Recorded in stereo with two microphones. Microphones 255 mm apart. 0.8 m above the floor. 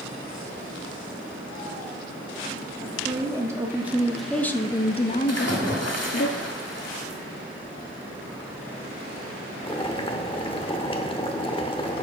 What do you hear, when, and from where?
2.8 s a woman speaking: 20° right (ahead or behind), 1.4 m; by 6.3 s 55° left (ahead or behind), 0.8 m
5.3 s a splash: 75° left (ahead or behind), 1.6 m
9.7 s boiling: 20° left (ahead or behind), 0.8 m